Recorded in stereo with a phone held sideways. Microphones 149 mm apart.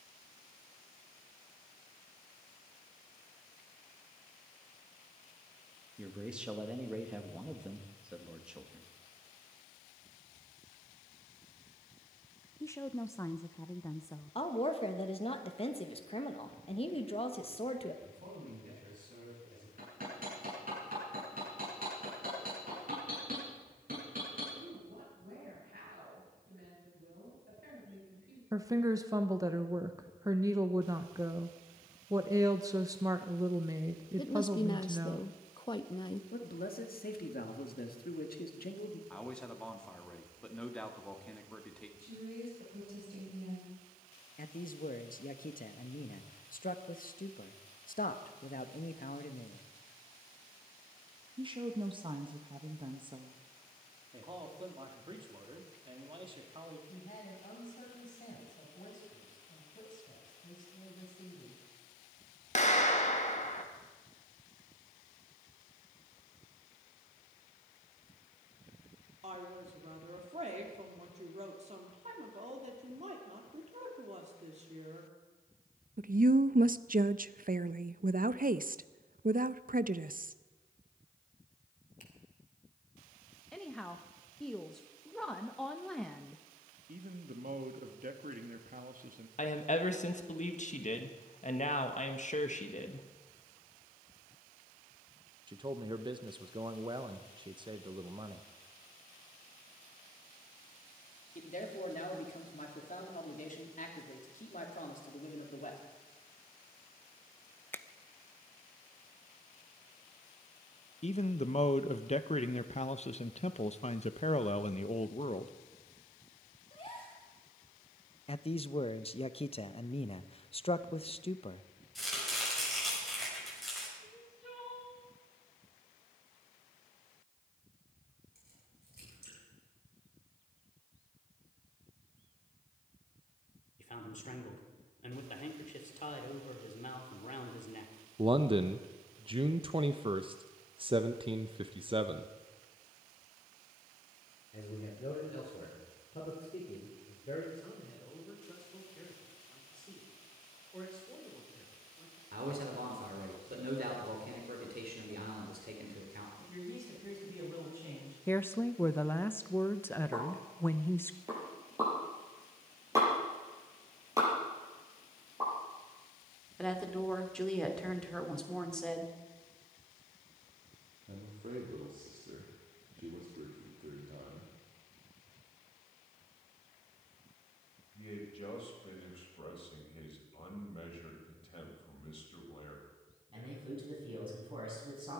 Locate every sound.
6.0 s a man speaking: 5° right (ahead or behind), 1.6 m
12.6 s a woman speaking: 20° left (ahead or behind), 0.5 m
14.3 s a woman speaking: 40° left (ahead or behind), 1.2 m
18.0 s a man speaking: 60° right (ahead or behind), 7 m
19.8 s hammering: 65° right (ahead or behind), 8 m
24.5 s a woman speaking: 80° right, 6.5 m
28.5 s a woman speaking: 20° right (ahead or behind), 0.9 m
34.2 s a woman speaking: 30° left (ahead or behind), 0.8 m
36.3 s a man speaking: 75° left (ahead or behind), 1.8 m
39.1 s a man speaking: 5° left (ahead or behind), 1.9 m
42.0 s a woman speaking: 75° right (ahead or behind), 8 m
44.4 s a man speaking: 65° left (ahead or behind), 1.0 m
51.4 s a woman speaking: 35° right (ahead or behind), 1.1 m
54.1 s a man speaking: 35° right (ahead or behind), 2.5 m
56.9 s a woman speaking: 55° left (ahead or behind), 4.5 m
62.5 s a clap: 50° left (ahead or behind), 1.5 m
69.2 s a woman speaking: 50° right (ahead or behind), 3 m
76.0 s a woman speaking: 65° right (ahead or behind), 0.5 m
82.0 s a finger snap: 55° left (ahead or behind), 2 m
83.5 s a woman speaking: 5° left (ahead or behind), 0.7 m
86.9 s a man speaking: 60° right (ahead or behind), 1.3 m
89.4 s a woman speaking: 50° left (ahead or behind), 1.4 m
95.5 s a man speaking: 30° right (ahead or behind), 0.8 m
101.3 s a man speaking: 60° left (ahead or behind), 3 m
107.7 s a finger snap: 15° left (ahead or behind), 0.6 m
111.0 s a man speaking: 45° left (ahead or behind), 0.6 m
116.7 s a gasp: 35° left (ahead or behind), 3.5 m
118.3 s a man speaking: 40° left (ahead or behind), 0.6 m
122.0 s chopping: centre (ahead or behind), 5.5 m
124.0 s crying: centre (ahead or behind), 10 m
128.3 s a crack: 85° right, 8.5 m
133.8 s a man speaking: 55° left (ahead or behind), 2.5 m
138.2 s a man speaking: 35° right (ahead or behind), 0.6 m
144.5 s a man speaking: 45° left (ahead or behind), 3 m
147.5 s a man speaking: 5° left (ahead or behind), 4 m
152.3 s a man speaking: 75° right (ahead or behind), 3 m
156.4 s a man speaking: 20° right (ahead or behind), 8.5 m
158.3 s a woman speaking: 15° left (ahead or behind), 0.8 m
160.1 s a pop: 20° right (ahead or behind), 6.5 m
166.6 s a woman speaking: 5° left (ahead or behind), 2 m
171.1 s a man speaking: 60° right (ahead or behind), 2 m
177.9 s a man speaking: 35° left (ahead or behind), 4 m
183.3 s a man speaking: 35° right (ahead or behind), 9 m